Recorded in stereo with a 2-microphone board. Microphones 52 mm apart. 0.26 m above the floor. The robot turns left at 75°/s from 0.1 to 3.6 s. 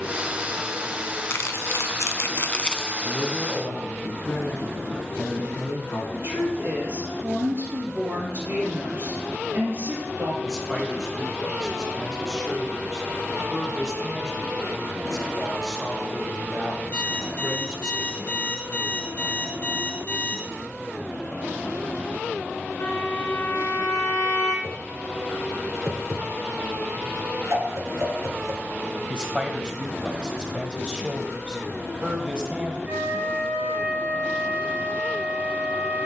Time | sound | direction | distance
1.3 | crumpling | 125° left | 0.6 m
3.0 | a man speaking | 120° left | 2 m
6.1 | a woman speaking | 55° right (ahead or behind) | 6 m
10.4 | a man speaking | centre (ahead or behind) | 6 m
16.9 | an alarm clock | 40° left (ahead or behind) | 2.5 m
22.8 | a violin | 50° left (ahead or behind) | 4 m
24.6 | a whoosh | 70° right (ahead or behind) | 3 m
29.1 | a man speaking | 20° right (ahead or behind) | 1.1 m
32.9 | a flute | 30° right (ahead or behind) | 4 m